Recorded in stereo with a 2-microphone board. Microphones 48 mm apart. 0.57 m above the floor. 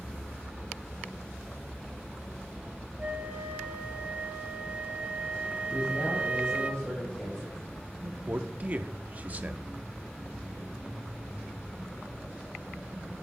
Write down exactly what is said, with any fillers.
He is now in miserable circumstances. Poor dear, she said.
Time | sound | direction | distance
3.0 | a flute | 25° right (ahead or behind) | 1.3 m
5.7 | a man speaking | 25° left (ahead or behind) | 3 m
8.0 | a man speaking | 35° right (ahead or behind) | 0.8 m